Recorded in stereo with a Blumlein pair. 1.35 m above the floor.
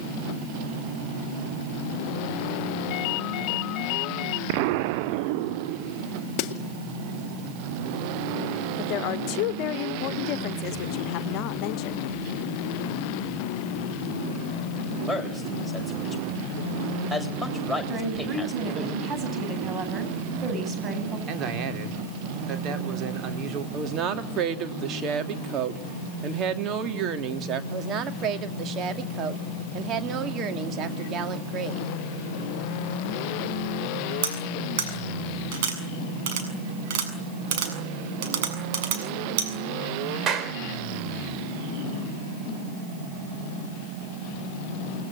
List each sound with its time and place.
2.9 s a ringtone: 40° left, 2 m
4.5 s an explosion: 45° right, 0.5 m
6.4 s a snare drum: 40° left, 2 m
8.8 s a woman speaking: 40° left, 1.7 m
15.1 s a man speaking: straight ahead, 8 m
17.9 s a woman speaking: 25° right, 9 m
21.3 s a man speaking: 35° right, 3.5 m
23.7 s a woman speaking: 30° right, 3 m
27.7 s a woman speaking: 30° right, 2.5 m
34.2 s cutlery clinking: 50° right, 7 m
40.3 s a clap: 30° right, 4 m